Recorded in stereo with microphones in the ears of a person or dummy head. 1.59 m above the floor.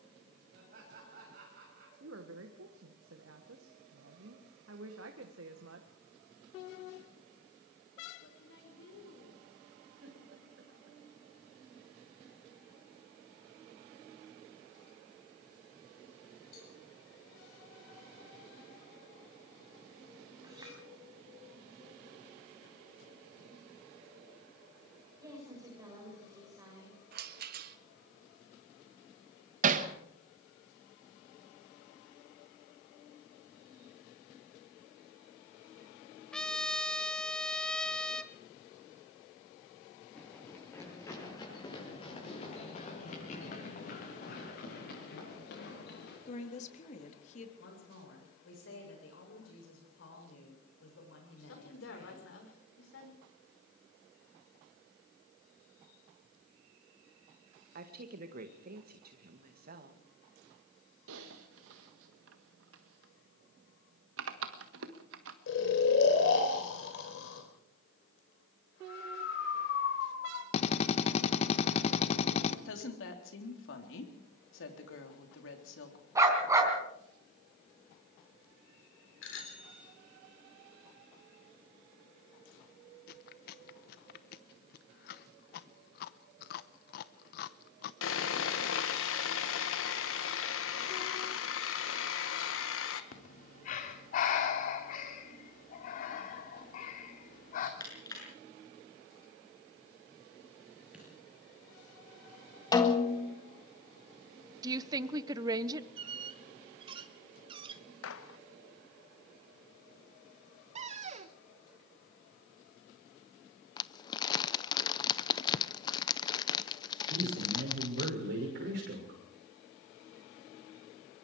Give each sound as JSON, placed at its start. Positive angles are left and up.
{"t": 0.5, "sound": "laughter", "side_deg": -45, "distance_m": 8.5}
{"t": 2.0, "sound": "a woman speaking", "side_deg": -85, "distance_m": 1.8}
{"t": 8.2, "sound": "a woman speaking", "side_deg": 70, "distance_m": 6.0}
{"t": 10.0, "sound": "a giggle", "side_deg": -85, "distance_m": 5.5}
{"t": 16.5, "sound": "a cowbell", "side_deg": 85, "distance_m": 6.0}
{"t": 20.4, "sound": "a clink", "side_deg": -15, "distance_m": 7.5}
{"t": 25.2, "sound": "a woman speaking", "side_deg": -10, "distance_m": 7.0}
{"t": 27.1, "sound": "a rattle", "side_deg": -65, "distance_m": 1.4}
{"t": 29.6, "sound": "hammering", "side_deg": -55, "distance_m": 1.7}
{"t": 36.3, "sound": "a trumpet", "side_deg": 0, "distance_m": 1.2}
{"t": 40.1, "sound": "running footsteps", "side_deg": 5, "distance_m": 7.0}
{"t": 46.3, "sound": "a woman speaking", "side_deg": 40, "distance_m": 3.5}
{"t": 47.6, "sound": "a woman speaking", "side_deg": 80, "distance_m": 8.0}
{"t": 51.4, "sound": "a woman speaking", "side_deg": 85, "distance_m": 6.0}
{"t": 57.8, "sound": "a woman speaking", "side_deg": -40, "distance_m": 1.8}
{"t": 61.1, "sound": "typing on a keyboard", "side_deg": -70, "distance_m": 1.5}
{"t": 65.5, "sound": "snoring", "side_deg": 75, "distance_m": 3.5}
{"t": 70.5, "sound": "a drill", "side_deg": 35, "distance_m": 1.2}
{"t": 72.7, "sound": "a woman speaking", "side_deg": 75, "distance_m": 3.5}
{"t": 76.2, "sound": "a dog barking", "side_deg": -20, "distance_m": 4.0}
{"t": 79.2, "sound": "a bicycle bell", "side_deg": 75, "distance_m": 4.0}
{"t": 83.1, "sound": "chewing", "side_deg": 55, "distance_m": 0.8}
{"t": 88.0, "sound": "sawing", "side_deg": 80, "distance_m": 1.8}
{"t": 93.1, "sound": "breathing", "side_deg": 55, "distance_m": 2.5}
{"t": 97.8, "sound": "crushing", "side_deg": 30, "distance_m": 7.5}
{"t": 100.9, "sound": "a dropped coin", "side_deg": 0, "distance_m": 6.5}
{"t": 102.7, "sound": "a snare drum", "side_deg": 30, "distance_m": 1.8}
{"t": 104.6, "sound": "a woman speaking", "side_deg": -25, "distance_m": 0.9}
{"t": 106.0, "sound": "a squeak", "side_deg": -35, "distance_m": 1.4}
{"t": 108.0, "sound": "a gunshot", "side_deg": 75, "distance_m": 0.8}
{"t": 110.8, "sound": "a cupboard door", "side_deg": -30, "distance_m": 1.1}
{"t": 113.8, "sound": "crumpling", "side_deg": 25, "distance_m": 0.8}
{"t": 117.1, "sound": "a man speaking", "side_deg": -55, "distance_m": 7.0}